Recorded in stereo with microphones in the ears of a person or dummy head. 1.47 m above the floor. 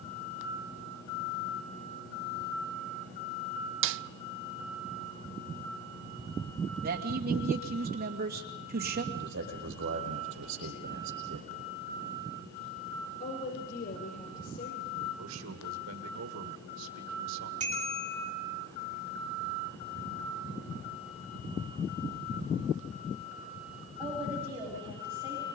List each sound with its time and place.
3.8 s a snare drum: 65° right (ahead or behind), 0.7 m
6.8 s a man speaking: 45° right (ahead or behind), 2 m
9.1 s a man speaking: 70° right (ahead or behind), 6 m
13.2 s a woman speaking: 50° left (ahead or behind), 6 m
15.2 s a man speaking: 75° right (ahead or behind), 2.0 m
17.6 s a bicycle bell: 35° right (ahead or behind), 4.5 m
24.0 s a woman speaking: 15° right (ahead or behind), 9.5 m